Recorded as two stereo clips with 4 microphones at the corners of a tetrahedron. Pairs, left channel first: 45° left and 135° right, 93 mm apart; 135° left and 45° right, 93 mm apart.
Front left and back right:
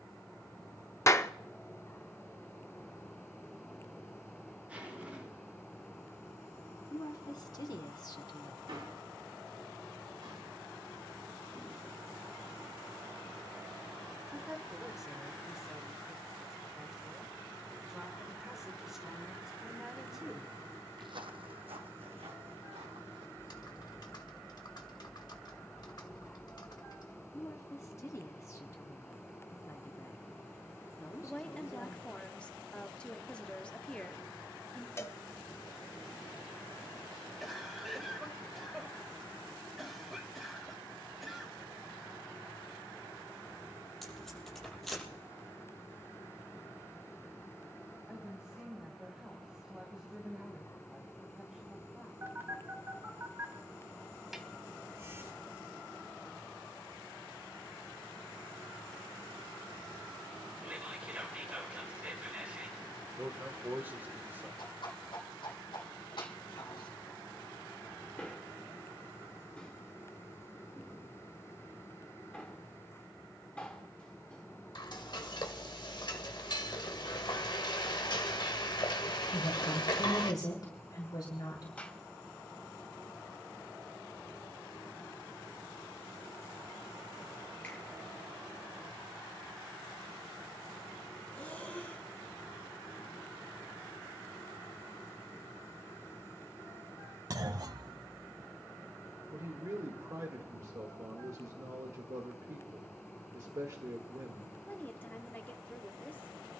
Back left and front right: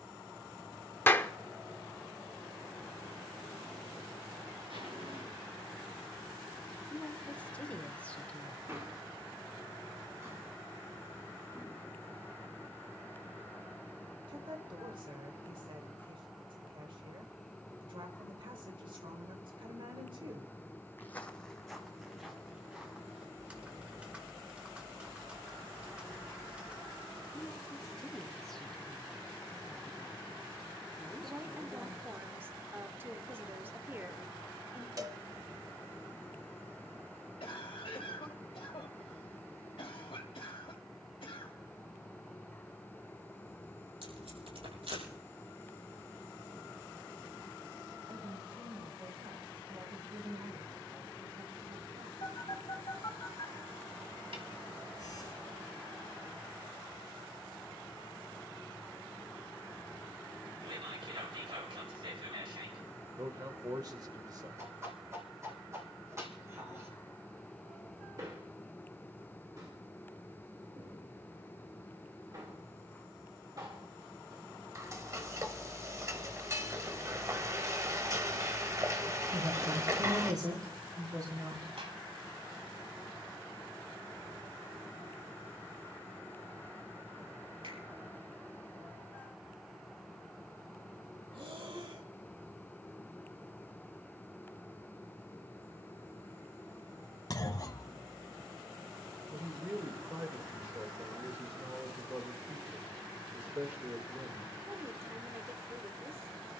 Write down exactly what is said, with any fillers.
You are fastidious, she do. For her daughter, he said quickly, therefore, draw for the passage of strong notes by Madame too. You are fastidious, she continued, without a doubt. Those white and black forms of two inquisitors appeared. Both have voices inside. He had come to pay a visit and was not. What he really prided himself on was his knowledge of other people, especially of women. Plenty of time when I get through with this.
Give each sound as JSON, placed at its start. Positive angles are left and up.
{"t": 1.1, "sound": "a clap", "azimuth_deg": 85, "distance_m": 0.6}
{"t": 4.7, "sound": "a zipper", "azimuth_deg": -60, "distance_m": 7.5}
{"t": 6.9, "sound": "a woman speaking", "azimuth_deg": 65, "distance_m": 1.3}
{"t": 8.7, "sound": "a man speaking", "azimuth_deg": -105, "distance_m": 3.5}
{"t": 14.3, "sound": "a woman speaking", "azimuth_deg": -50, "distance_m": 1.3}
{"t": 21.0, "sound": "footsteps", "azimuth_deg": -160, "distance_m": 1.0}
{"t": 23.4, "sound": "typing on a keyboard", "azimuth_deg": 30, "distance_m": 1.5}
{"t": 27.3, "sound": "a woman speaking", "azimuth_deg": 55, "distance_m": 0.8}
{"t": 31.2, "sound": "a woman speaking", "azimuth_deg": -20, "distance_m": 0.8}
{"t": 35.0, "sound": "a cowbell", "azimuth_deg": -10, "distance_m": 0.6}
{"t": 37.4, "sound": "a cough", "azimuth_deg": 135, "distance_m": 2.0}
{"t": 44.0, "sound": "tape being pulled", "azimuth_deg": -40, "distance_m": 7.0}
{"t": 48.1, "sound": "a woman speaking", "azimuth_deg": -55, "distance_m": 3.5}
{"t": 52.2, "sound": "a phone buzzing", "azimuth_deg": 170, "distance_m": 2.5}
{"t": 54.3, "sound": "a snare drum", "azimuth_deg": -50, "distance_m": 2.0}
{"t": 60.6, "sound": "whispering", "azimuth_deg": -65, "distance_m": 1.6}
{"t": 63.2, "sound": "a man speaking", "azimuth_deg": -75, "distance_m": 1.4}
{"t": 64.6, "sound": "a whoosh", "azimuth_deg": 15, "distance_m": 4.0}
{"t": 68.2, "sound": "a man speaking", "azimuth_deg": -25, "distance_m": 1.7}
{"t": 74.8, "sound": "frying", "azimuth_deg": 10, "distance_m": 1.2}
{"t": 79.3, "sound": "a woman speaking", "azimuth_deg": 0, "distance_m": 5.0}
{"t": 81.8, "sound": "a gunshot", "azimuth_deg": -30, "distance_m": 1.1}
{"t": 87.6, "sound": "a finger snap", "azimuth_deg": -30, "distance_m": 7.0}
{"t": 91.3, "sound": "breathing", "azimuth_deg": -30, "distance_m": 1.1}
{"t": 97.3, "sound": "a clunk", "azimuth_deg": 180, "distance_m": 0.6}
{"t": 99.3, "sound": "a man speaking", "azimuth_deg": -100, "distance_m": 1.7}
{"t": 104.7, "sound": "a woman speaking", "azimuth_deg": -10, "distance_m": 0.9}